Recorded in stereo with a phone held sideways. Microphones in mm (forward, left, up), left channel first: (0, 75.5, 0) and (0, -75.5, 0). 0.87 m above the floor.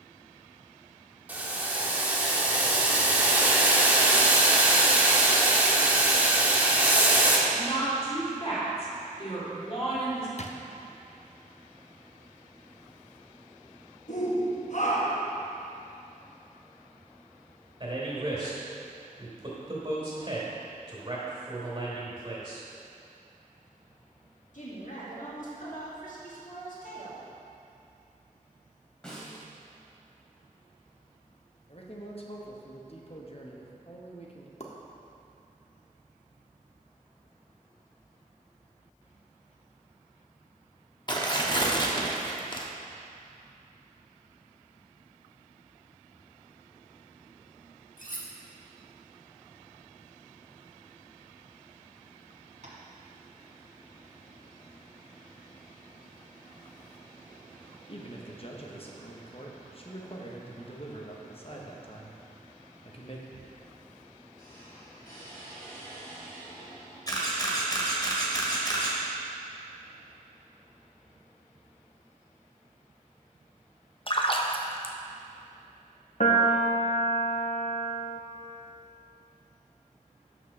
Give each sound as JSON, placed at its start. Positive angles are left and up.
{"t": 1.3, "sound": "boiling", "side_deg": -10, "distance_m": 1.0}
{"t": 7.5, "sound": "a woman speaking", "side_deg": 45, "distance_m": 2.5}
{"t": 10.4, "sound": "a drawer", "side_deg": 50, "distance_m": 0.5}
{"t": 14.1, "sound": "a shout", "side_deg": 60, "distance_m": 1.1}
{"t": 17.8, "sound": "a man speaking", "side_deg": -35, "distance_m": 3.0}
{"t": 24.5, "sound": "a woman speaking", "side_deg": 65, "distance_m": 2.0}
{"t": 29.0, "sound": "a snare drum", "side_deg": 5, "distance_m": 2.0}
{"t": 31.7, "sound": "a man speaking", "side_deg": 45, "distance_m": 1.0}
{"t": 34.6, "sound": "a pop", "side_deg": 50, "distance_m": 0.9}
{"t": 41.1, "sound": "tearing paper", "side_deg": 30, "distance_m": 0.9}
{"t": 48.0, "sound": "cutlery clinking", "side_deg": 70, "distance_m": 1.1}
{"t": 52.6, "sound": "tapping", "side_deg": -60, "distance_m": 1.5}
{"t": 57.9, "sound": "a man speaking", "side_deg": 40, "distance_m": 0.9}
{"t": 63.3, "sound": "a squeak", "side_deg": 85, "distance_m": 3.0}
{"t": 67.1, "sound": "a camera shutter", "side_deg": 25, "distance_m": 1.6}
{"t": 74.1, "sound": "a splash", "side_deg": 40, "distance_m": 0.5}
{"t": 76.2, "sound": "a piano", "side_deg": 65, "distance_m": 0.8}